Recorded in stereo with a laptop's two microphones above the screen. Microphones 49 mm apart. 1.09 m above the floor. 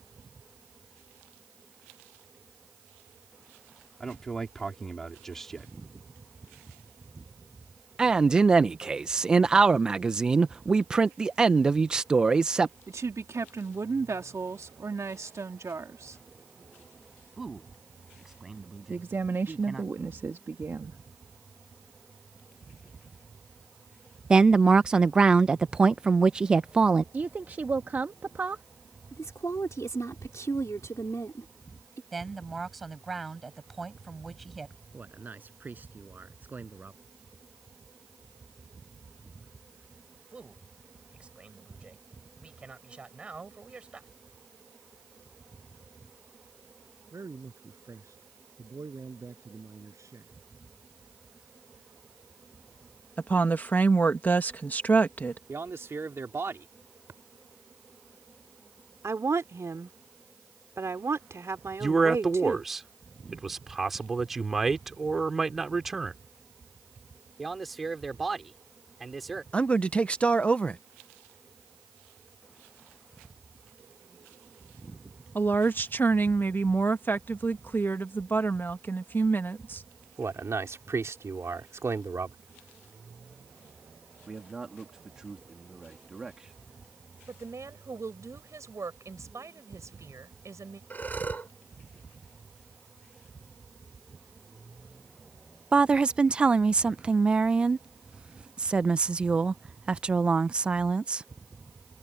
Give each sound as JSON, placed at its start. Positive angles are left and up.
{"t": 4.0, "sound": "a man speaking", "side_deg": 5}
{"t": 8.0, "sound": "a man speaking", "side_deg": -15}
{"t": 12.9, "sound": "a woman speaking", "side_deg": -80}
{"t": 17.4, "sound": "a man speaking", "side_deg": -5}
{"t": 18.9, "sound": "a woman speaking", "side_deg": -55}
{"t": 24.3, "sound": "a woman speaking", "side_deg": -15}
{"t": 27.1, "sound": "a woman speaking", "side_deg": -40}
{"t": 29.1, "sound": "a woman speaking", "side_deg": 85}
{"t": 32.1, "sound": "a woman speaking", "side_deg": 0}
{"t": 34.9, "sound": "a man speaking", "side_deg": -35}
{"t": 40.3, "sound": "a man speaking", "side_deg": -20}
{"t": 47.1, "sound": "a man speaking", "side_deg": -90}
{"t": 53.2, "sound": "a woman speaking", "side_deg": 35}
{"t": 55.5, "sound": "a man speaking", "side_deg": -60}
{"t": 57.1, "sound": "tapping", "side_deg": -60}
{"t": 59.0, "sound": "a woman speaking", "side_deg": -70}
{"t": 61.8, "sound": "a man speaking", "side_deg": -5}
{"t": 67.4, "sound": "a man speaking", "side_deg": 0}
{"t": 69.5, "sound": "a man speaking", "side_deg": 25}
{"t": 75.3, "sound": "a woman speaking", "side_deg": 40}
{"t": 80.2, "sound": "a man speaking", "side_deg": -70}
{"t": 84.3, "sound": "a man speaking", "side_deg": -15}
{"t": 87.3, "sound": "a woman speaking", "side_deg": -85}
{"t": 90.9, "sound": "breathing", "side_deg": 35}
{"t": 95.7, "sound": "a woman speaking", "side_deg": -20}